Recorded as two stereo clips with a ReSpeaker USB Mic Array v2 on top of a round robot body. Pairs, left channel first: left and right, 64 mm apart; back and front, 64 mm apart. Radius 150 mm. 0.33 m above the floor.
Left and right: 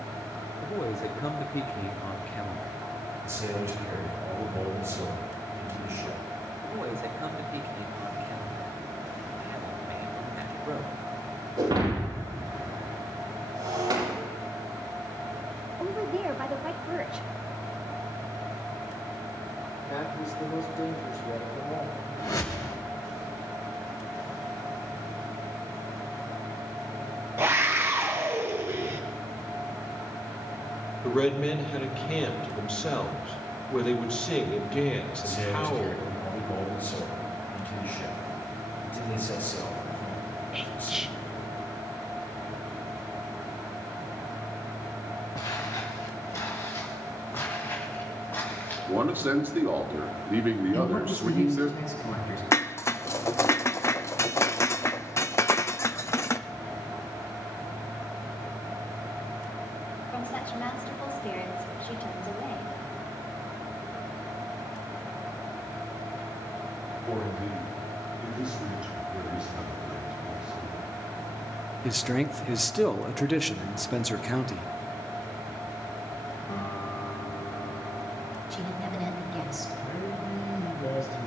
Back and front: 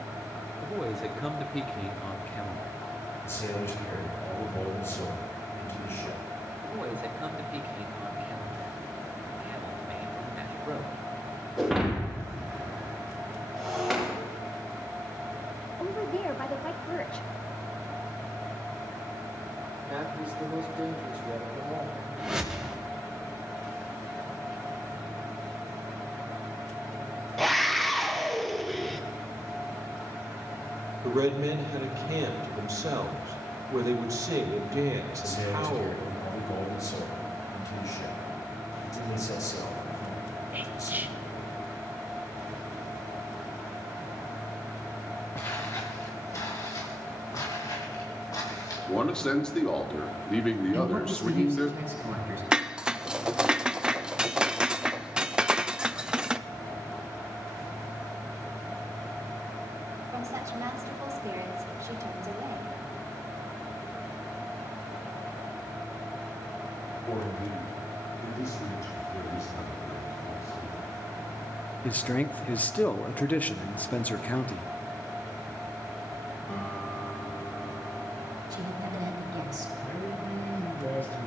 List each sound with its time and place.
0.6 s a man speaking: 80° left, 1.3 m; by 2.8 s straight behind, 0.9 m
3.2 s a man speaking: 130° right, 6 m
6.6 s a man speaking: 55° right, 1.9 m
11.6 s breaking glass: 90° right, 7 m
15.8 s a woman speaking: 135° right, 1.2 m
19.9 s a man speaking: 65° left, 3 m
22.2 s a whoosh: 80° left, 3 m
27.4 s a scream: 90° right, 1.1 m
31.0 s a man speaking: 20° left, 2 m
35.2 s a man speaking: 155° left, 7.5 m
40.5 s whispering: 10° right, 0.9 m
45.4 s footsteps: 130° left, 2.5 m; by 48.8 s 155° left, 6.5 m
48.9 s a man speaking: 110° right, 1.7 m
50.7 s a man speaking: 60° left, 6 m
52.5 s dishes clattering: 70° left, 0.8 m
60.1 s a woman speaking: 30° left, 3 m
67.1 s a man speaking: 160° right, 2.5 m
71.8 s a man speaking: straight behind, 1.0 m
76.5 s a guitar: 110° left, 3 m
78.5 s a woman speaking: straight ahead, 3 m
79.8 s a man speaking: 120° left, 6 m